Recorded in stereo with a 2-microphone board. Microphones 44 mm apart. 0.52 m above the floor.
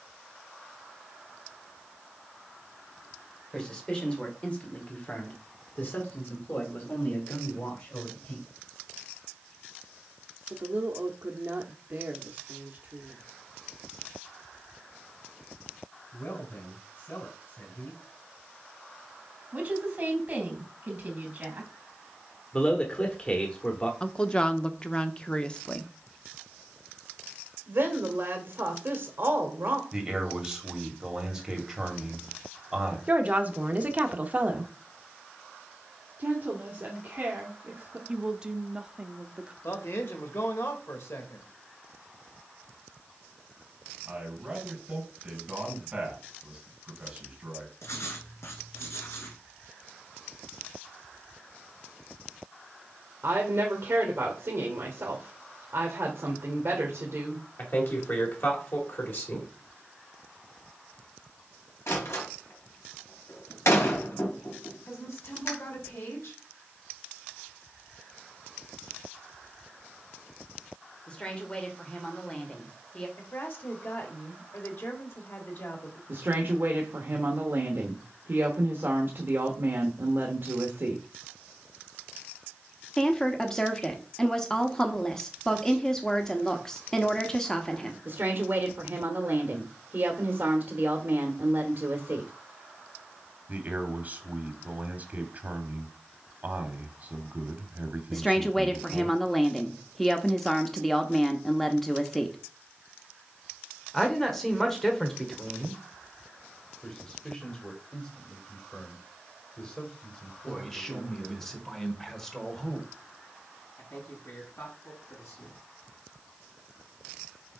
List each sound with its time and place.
3.5 s a man speaking: 20° left (ahead or behind), 2.5 m; by 8.5 s 40° left (ahead or behind), 3 m
10.5 s a woman speaking: 45° right (ahead or behind), 0.9 m
16.1 s a man speaking: 50° left (ahead or behind), 3.5 m
19.5 s a woman speaking: 30° right (ahead or behind), 3 m
22.5 s a man speaking: 25° left (ahead or behind), 1.1 m
24.0 s a woman speaking: 20° left (ahead or behind), 0.7 m
27.7 s a woman speaking: 55° right (ahead or behind), 1.9 m
29.9 s a man speaking: 10° right (ahead or behind), 2.5 m
33.1 s a woman speaking: 35° right (ahead or behind), 1.0 m
36.2 s a woman speaking: 40° right (ahead or behind), 1.7 m
38.1 s a woman speaking: 20° right (ahead or behind), 0.7 m
39.6 s a man speaking: 65° left (ahead or behind), 1.7 m
44.1 s a man speaking: 20° right (ahead or behind), 3.5 m
47.8 s writing: 85° left, 1.8 m
53.2 s a woman speaking: 55° right (ahead or behind), 1.9 m
57.6 s a man speaking: 50° left (ahead or behind), 2.5 m
61.9 s a door slam: 75° left (ahead or behind), 3 m
64.9 s a woman speaking: 70° left (ahead or behind), 3.5 m
71.1 s a woman speaking: 25° left (ahead or behind), 2 m
73.2 s a woman speaking: 50° left (ahead or behind), 2 m
76.1 s a woman speaking: 50° right (ahead or behind), 1.1 m
83.0 s a woman speaking: 10° left (ahead or behind), 1.1 m
88.0 s a woman speaking: 50° right (ahead or behind), 1.2 m
93.5 s a man speaking: 40° right (ahead or behind), 1.3 m
98.1 s a woman speaking: 5° left (ahead or behind), 0.7 m
103.9 s a man speaking: 10° left (ahead or behind), 1.4 m
106.8 s a man speaking: 25° left (ahead or behind), 1.7 m
110.5 s a man speaking: 10° left (ahead or behind), 1.7 m
113.8 s a man speaking: 80° left, 4 m